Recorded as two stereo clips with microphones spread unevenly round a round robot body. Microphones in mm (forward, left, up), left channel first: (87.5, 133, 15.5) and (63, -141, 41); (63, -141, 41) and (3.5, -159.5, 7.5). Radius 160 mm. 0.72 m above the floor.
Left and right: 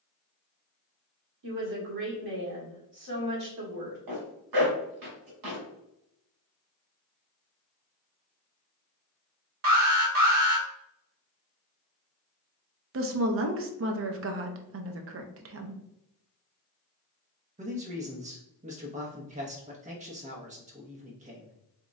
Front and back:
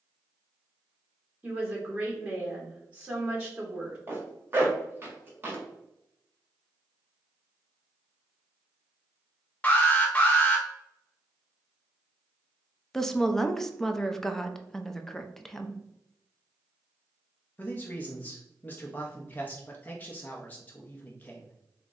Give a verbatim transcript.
He was a great man, so much the worse. "The Smolensk Mother of God," another corrected him. For these reasons, Mister Buffon passed but anxious hours until evening came.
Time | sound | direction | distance
1.4 | a woman speaking | 105° right | 1.9 m
4.1 | a zipper | 105° right | 1.6 m
9.6 | an alarm | 70° right | 1.3 m
12.9 | a woman speaking | 105° right | 0.5 m
17.6 | a man speaking | 85° right | 0.7 m